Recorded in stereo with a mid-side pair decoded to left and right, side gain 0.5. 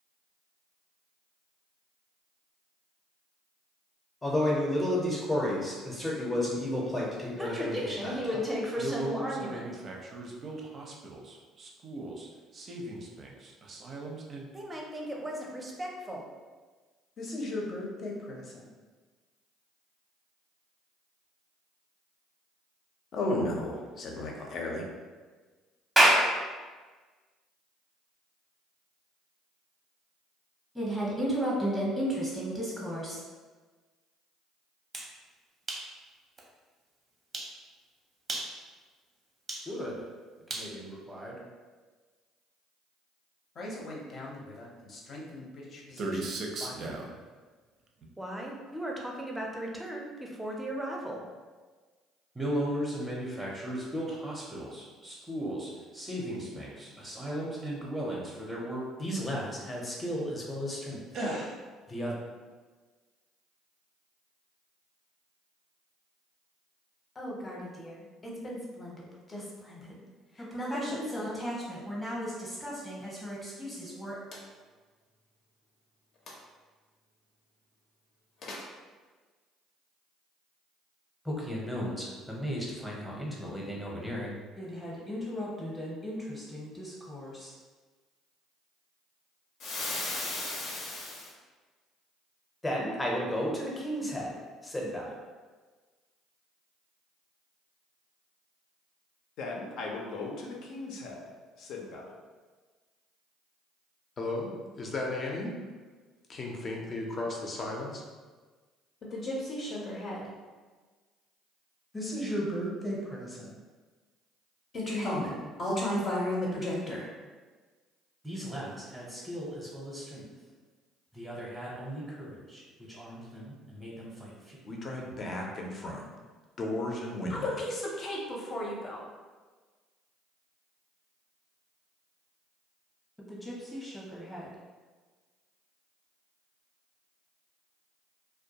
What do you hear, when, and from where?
4.2 s a man speaking: 20° left, 0.7 m
7.4 s a woman speaking: straight ahead, 0.6 m
8.8 s a man speaking: 40° right, 0.5 m
14.5 s a woman speaking: 15° right, 0.5 m
17.2 s a woman speaking: 50° left, 0.6 m
23.1 s a man speaking: 55° left, 0.5 m
26.0 s a clap: 15° right, 0.6 m
30.8 s a woman speaking: 5° left, 0.8 m
34.9 s a finger snap: 30° right, 0.6 m
39.6 s a man speaking: 5° right, 0.7 m
43.5 s a man speaking: 50° left, 0.7 m
46.0 s a man speaking: 50° right, 0.5 m
48.2 s a woman speaking: 5° right, 0.5 m
52.4 s a man speaking: 10° right, 0.6 m
59.0 s a man speaking: 25° left, 0.7 m
61.1 s a gasp: 60° right, 0.6 m
67.2 s a woman speaking: 30° left, 0.7 m
70.4 s a woman speaking: 15° left, 0.9 m
74.3 s a drawer: 55° left, 0.6 m
81.2 s a man speaking: 5° left, 0.7 m
84.5 s a woman speaking: 20° left, 0.8 m
89.6 s frying: 60° left, 0.6 m
92.6 s a man speaking: 15° left, 0.7 m
99.4 s a man speaking: 70° left, 0.5 m
104.2 s a man speaking: 40° left, 0.5 m
109.0 s a woman speaking: 55° left, 0.6 m
111.9 s a woman speaking: 20° left, 0.8 m
114.7 s a woman speaking: 45° left, 0.6 m
118.2 s a man speaking: straight ahead, 0.7 m
124.7 s a man speaking: 40° left, 0.5 m
127.3 s a woman speaking: 40° left, 0.6 m
133.2 s a woman speaking: 10° left, 0.8 m